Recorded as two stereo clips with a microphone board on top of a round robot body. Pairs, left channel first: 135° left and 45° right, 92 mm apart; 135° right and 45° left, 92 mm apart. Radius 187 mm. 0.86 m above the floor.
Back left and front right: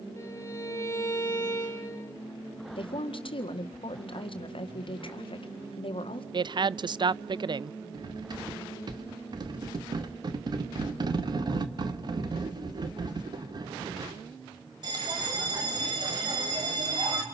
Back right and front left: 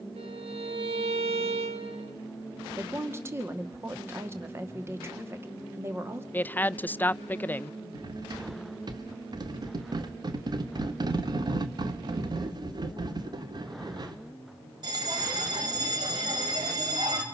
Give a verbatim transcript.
They formed, too, an important item of everyday traffic, and they were also... It had to stop picketing.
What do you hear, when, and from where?
0.2 s a violin: 70° left, 1.4 m
2.8 s a woman speaking: 110° left, 1.8 m
6.3 s a woman speaking: 65° right, 0.5 m
7.9 s cutlery clinking: straight ahead, 1.2 m
14.8 s a bell: straight ahead, 2.5 m